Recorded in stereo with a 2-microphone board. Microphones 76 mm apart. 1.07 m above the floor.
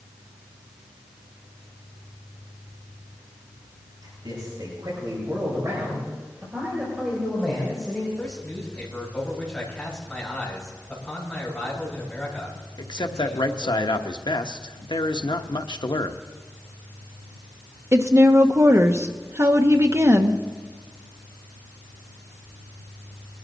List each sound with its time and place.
4.0 s a man speaking: 65° right (ahead or behind), 6 m; by 8.1 s centre (ahead or behind), 5 m
8.2 s a man speaking: 10° left (ahead or behind), 6.5 m
12.8 s a man speaking: 80° left, 1.0 m
17.9 s a woman speaking: 40° right (ahead or behind), 1.2 m